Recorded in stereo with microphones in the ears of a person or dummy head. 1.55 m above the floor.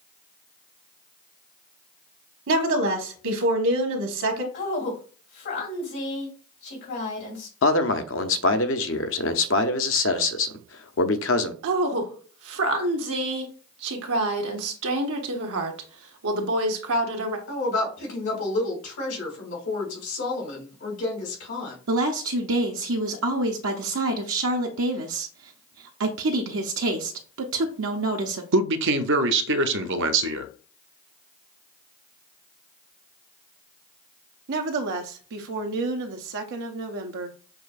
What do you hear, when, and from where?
2.5 s a woman speaking: 70° right (ahead or behind), 1.3 m
4.5 s a woman speaking: 60° left (ahead or behind), 3 m
7.6 s a man speaking: 70° left (ahead or behind), 0.6 m
11.6 s a woman speaking: 80° right, 1.0 m
17.5 s a woman speaking: 75° left (ahead or behind), 2.5 m
21.9 s a woman speaking: 80° right, 0.6 m
28.5 s a man speaking: 65° right (ahead or behind), 0.5 m
34.5 s a woman speaking: 70° right (ahead or behind), 0.7 m